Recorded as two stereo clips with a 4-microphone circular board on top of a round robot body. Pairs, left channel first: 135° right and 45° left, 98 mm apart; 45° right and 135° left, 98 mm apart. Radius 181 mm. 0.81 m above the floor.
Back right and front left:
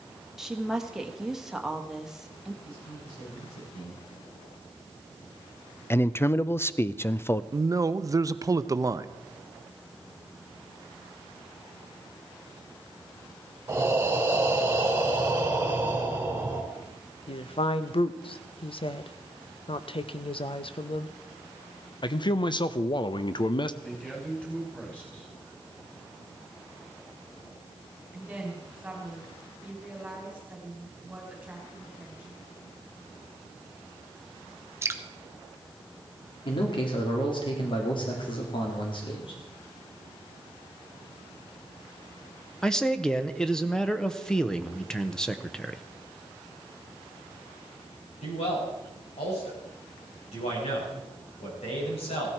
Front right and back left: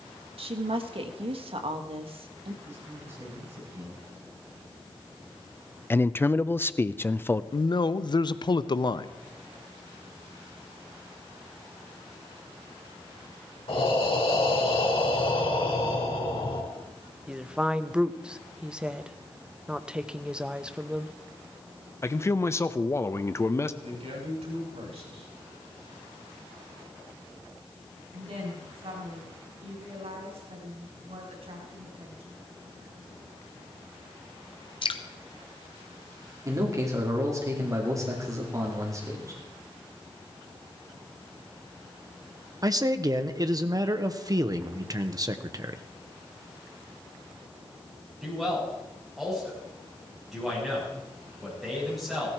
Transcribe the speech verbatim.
She must get used to all this. An interminable speech unfolded. No, there's a pull at the line. These are fine brutes, he said, not taking his eyes from them. I can feel myself wallowing into a mess. They gather to impress. And then suddenly you realize that he was attracting attention. In no case are the roles taken by both sexes upon one stage. I say again, it is a matter of feeling, returned the secretary. Be well. Also, do I know what they themselves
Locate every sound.
0.4 s a woman speaking: 130° left, 1.7 m
2.6 s a man speaking: 160° right, 7.5 m
5.9 s a man speaking: 95° right, 0.7 m
7.5 s a man speaking: 10° right, 0.7 m
13.7 s breathing: 20° right, 4 m
17.3 s a woman speaking: 145° right, 0.9 m
22.0 s a man speaking: 105° right, 0.7 m
23.8 s a man speaking: 145° left, 6 m
28.1 s a woman speaking: 125° left, 3.5 m
34.8 s dripping: 20° right, 0.9 m
36.5 s a man speaking: 170° right, 2.5 m
42.6 s a man speaking: 145° left, 1.1 m
48.2 s a man speaking: 135° right, 6.5 m